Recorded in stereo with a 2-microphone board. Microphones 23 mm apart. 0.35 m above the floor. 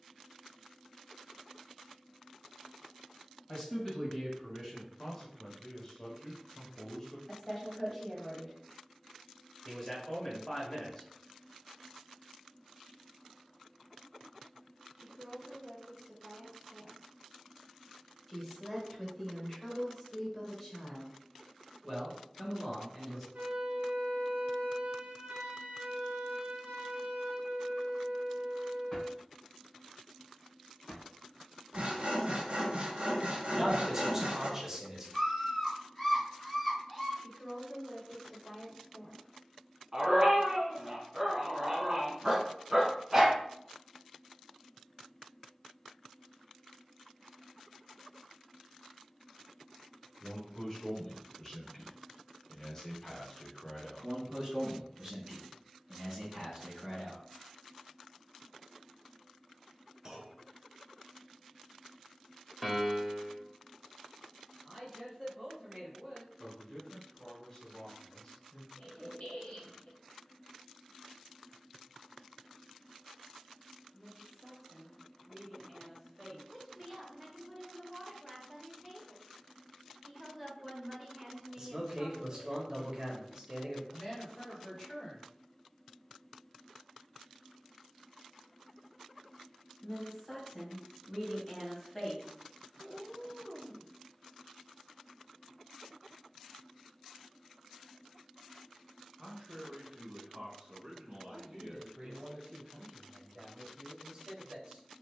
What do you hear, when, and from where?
3.5 s a man speaking: 25° left (ahead or behind), 1.6 m; by 4.9 s 15° left (ahead or behind), 2.5 m
5.0 s a man speaking: 25° left (ahead or behind), 1.0 m
7.3 s a woman speaking: 15° left (ahead or behind), 1.9 m
9.7 s a man speaking: 25° left (ahead or behind), 1.1 m
15.0 s a woman speaking: 25° right (ahead or behind), 1.0 m
18.3 s a woman speaking: centre (ahead or behind), 1.3 m
21.8 s a man speaking: 5° right (ahead or behind), 1.9 m
23.3 s a flute: 75° right (ahead or behind), 0.8 m
28.9 s a drawer: 30° left (ahead or behind), 1.3 m
31.7 s sawing: 55° right (ahead or behind), 0.9 m
33.5 s a man speaking: 15° right (ahead or behind), 1.0 m
35.1 s a scream: centre (ahead or behind), 1.1 m
37.2 s a woman speaking: 20° left (ahead or behind), 1.2 m
39.9 s a dog barking: 20° right (ahead or behind), 1.1 m
50.2 s a man speaking: 20° left (ahead or behind), 1.0 m
54.0 s a man speaking: 30° right (ahead or behind), 2 m
60.0 s a clunk: 25° right (ahead or behind), 0.7 m
62.6 s a piano: 5° left (ahead or behind), 0.9 m
64.6 s a man speaking: 5° left (ahead or behind), 1.8 m
66.4 s a man speaking: 30° left (ahead or behind), 1.2 m
68.7 s a squeak: 65° left (ahead or behind), 1.7 m
73.9 s a woman speaking: 10° right (ahead or behind), 1.3 m
76.5 s a woman speaking: 5° right (ahead or behind), 0.9 m
81.6 s a man speaking: 25° right (ahead or behind), 1.0 m
83.9 s a woman speaking: 15° left (ahead or behind), 1.4 m
89.8 s a woman speaking: 10° left (ahead or behind), 2 m
92.8 s a cat meowing: 30° left (ahead or behind), 2 m
99.2 s a man speaking: 30° right (ahead or behind), 0.9 m
101.2 s a man speaking: 45° right (ahead or behind), 1.5 m